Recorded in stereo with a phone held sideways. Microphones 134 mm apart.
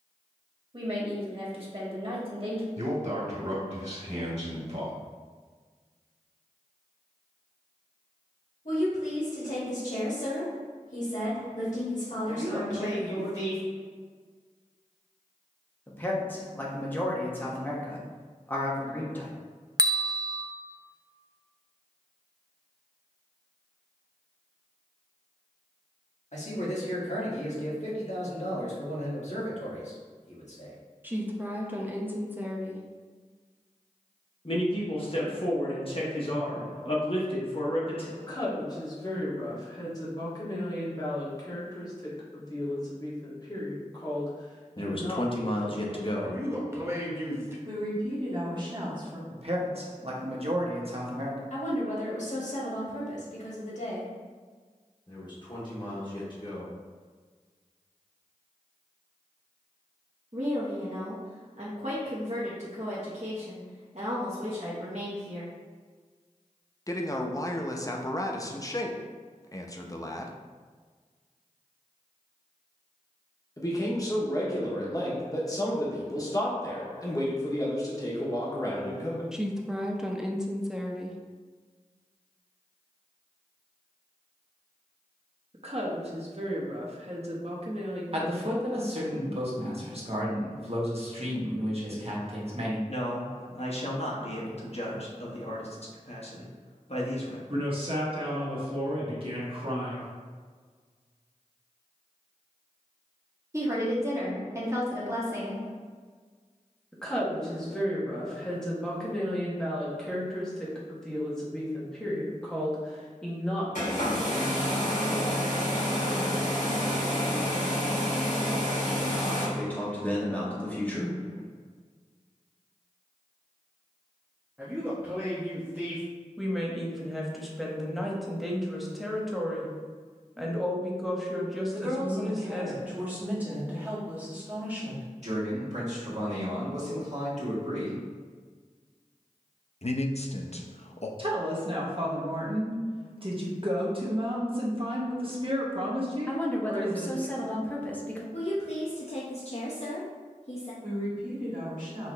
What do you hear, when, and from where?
0.7 s a woman speaking: 40° right (ahead or behind), 1.4 m
2.8 s a man speaking: 55° right (ahead or behind), 1.8 m
8.7 s a woman speaking: 65° left (ahead or behind), 1.5 m
12.3 s a man speaking: 25° right (ahead or behind), 0.8 m
15.9 s a man speaking: 15° left (ahead or behind), 1.0 m
19.8 s a bell: 30° right (ahead or behind), 0.6 m
26.3 s a man speaking: 60° left (ahead or behind), 1.5 m
31.0 s a woman speaking: 15° right (ahead or behind), 0.7 m
34.5 s a man speaking: 45° left (ahead or behind), 1.2 m
38.2 s a woman speaking: 25° left (ahead or behind), 1.5 m
44.8 s a man speaking: 40° left (ahead or behind), 0.8 m
46.2 s a man speaking: 20° right (ahead or behind), 1.0 m
47.6 s a woman speaking: 35° right (ahead or behind), 1.5 m
49.3 s a man speaking: 45° right (ahead or behind), 1.0 m
51.5 s a woman speaking: 65° left (ahead or behind), 1.5 m
55.1 s a man speaking: 35° left (ahead or behind), 1.1 m
60.3 s a woman speaking: 55° right (ahead or behind), 0.9 m
66.9 s a man speaking: 25° left (ahead or behind), 0.5 m
73.6 s a man speaking: 25° left (ahead or behind), 1.0 m
79.3 s a woman speaking: 5° right (ahead or behind), 0.5 m
85.5 s a woman speaking: 50° right (ahead or behind), 0.9 m
88.1 s a man speaking: 50° right (ahead or behind), 1.2 m
92.9 s a man speaking: 50° left (ahead or behind), 1.2 m
97.5 s a man speaking: 40° right (ahead or behind), 1.2 m
103.5 s a woman speaking: 25° right (ahead or behind), 1.4 m
106.9 s a woman speaking: 5° left (ahead or behind), 1.4 m
113.8 s a hair dryer: 65° left (ahead or behind), 1.8 m
119.6 s a man speaking: 10° left (ahead or behind), 0.9 m
124.6 s a man speaking: 15° right (ahead or behind), 1.0 m
126.4 s a woman speaking: centre (ahead or behind), 0.9 m
131.7 s a woman speaking: 15° right (ahead or behind), 1.5 m
135.2 s a man speaking: 60° right (ahead or behind), 1.8 m
139.8 s a man speaking: 55° left (ahead or behind), 0.5 m
141.2 s a woman speaking: 45° right (ahead or behind), 1.0 m
146.3 s a woman speaking: 10° left (ahead or behind), 0.7 m
148.3 s a woman speaking: 55° left (ahead or behind), 0.7 m
150.8 s a woman speaking: 80° right, 1.7 m